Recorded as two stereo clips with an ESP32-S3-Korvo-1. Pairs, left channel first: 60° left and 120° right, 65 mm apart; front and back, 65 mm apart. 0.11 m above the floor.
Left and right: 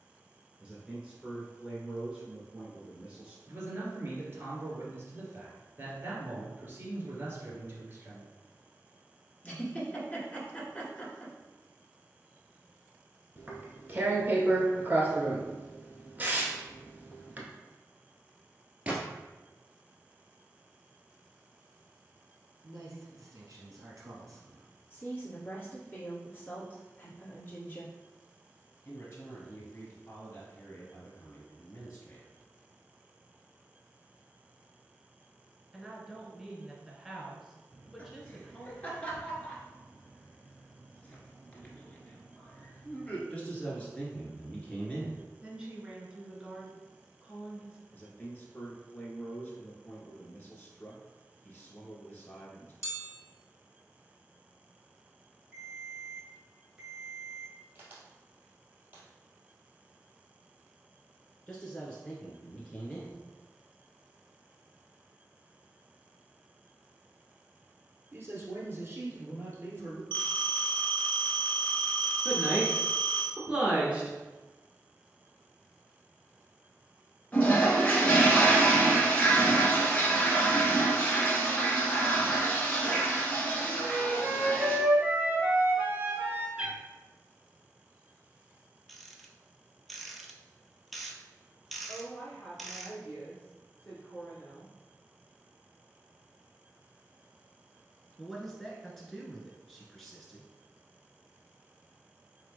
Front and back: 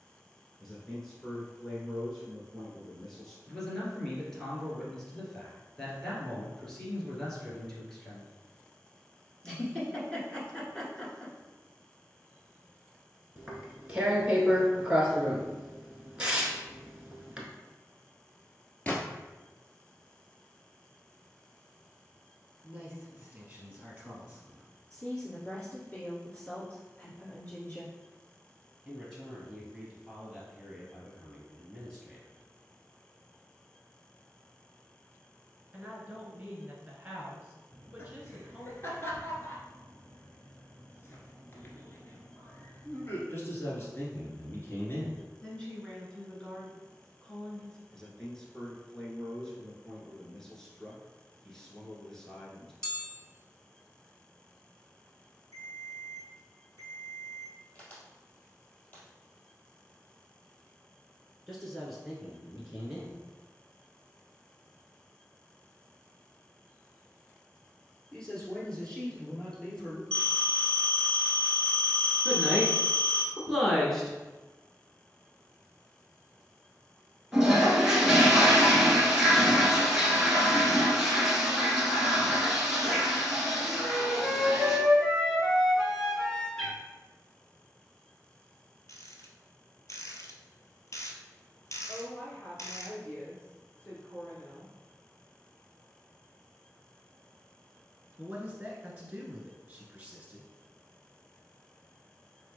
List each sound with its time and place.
0.6 s a man speaking: 75° right, 1.2 m
3.5 s a man speaking: 80° right, 1.9 m
9.4 s a giggle: 50° left, 1.2 m
13.4 s tearing paper: 120° right, 1.1 m
18.9 s a gunshot: 60° right, 1.2 m
22.6 s a man speaking: 110° right, 2 m
24.9 s a woman speaking: 30° left, 1.4 m
28.9 s a man speaking: 90° left, 2 m
35.7 s a woman speaking: 150° left, 1.1 m
37.7 s laughter: 10° left, 1.4 m
43.3 s a man speaking: 5° left, 1.5 m
45.4 s a woman speaking: 55° right, 1.3 m
47.9 s a man speaking: 75° left, 1.2 m
52.8 s a chime: 80° left, 1.2 m
55.5 s a ringtone: 40° right, 1.4 m
57.8 s a crack: 65° right, 2 m
61.5 s a man speaking: 95° left, 1.1 m
68.1 s a man speaking: 75° right, 1.8 m
70.1 s a phone ringing: 65° left, 1.1 m
72.2 s a woman speaking: 80° right, 1.2 m
77.3 s a toilet flushing: 100° left, 1.4 m
83.8 s a flute: 80° right, 0.8 m
86.6 s a cat meowing: 65° right, 0.8 m
88.9 s a rattle: 30° right, 0.6 m
91.9 s a woman speaking: 25° left, 1.8 m
98.2 s a man speaking: 140° left, 1.3 m